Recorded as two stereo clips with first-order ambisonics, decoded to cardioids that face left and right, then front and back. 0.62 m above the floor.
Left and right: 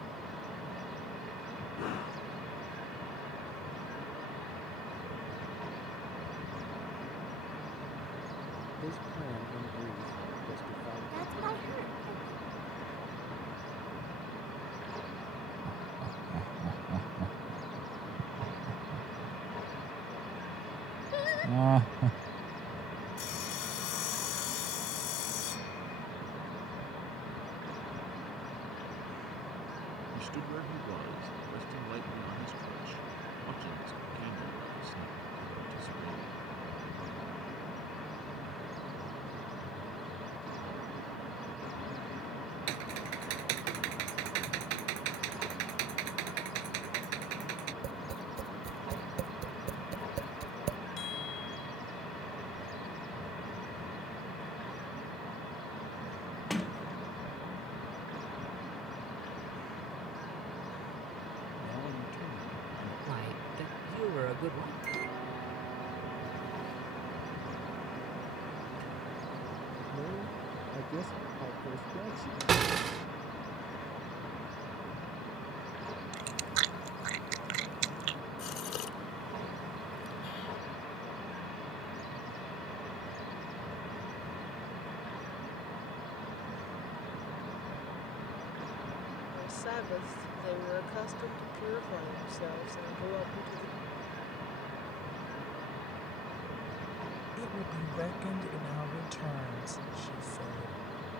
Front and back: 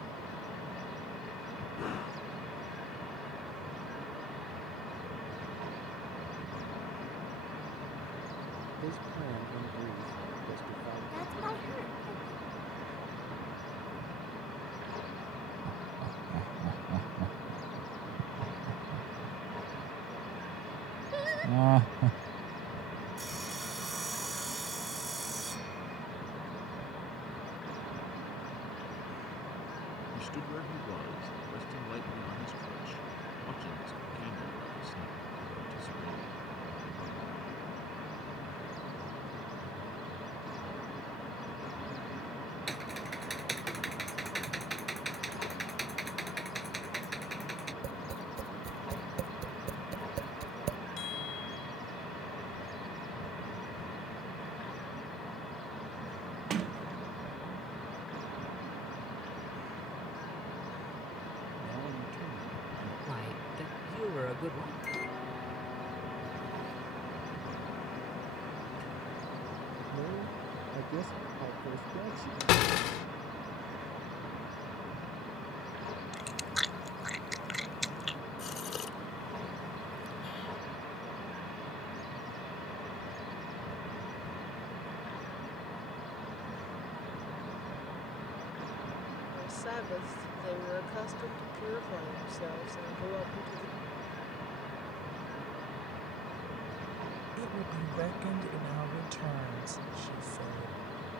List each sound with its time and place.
1.8 s a scream: 55° left
8.8 s a man speaking: 170° left
11.1 s a woman speaking: 80° right
15.7 s laughter: 155° right
21.1 s singing: 110° left
23.2 s sawing: 100° left
30.1 s a man speaking: 65° right
42.7 s typing on a keyboard: 100° right
47.8 s tapping: 130° right
51.0 s a chime: 40° left
56.5 s a sliding door: 170° left
61.6 s a man speaking: 135° left
63.0 s a man speaking: 90° right
64.8 s a microwave: 65° right
69.9 s a man speaking: 165° right
72.4 s a door slam: 30° right
76.1 s chewing: 90° right
78.4 s a gasp: 60° left
89.3 s a woman speaking: 75° left
97.4 s a woman speaking: 170° left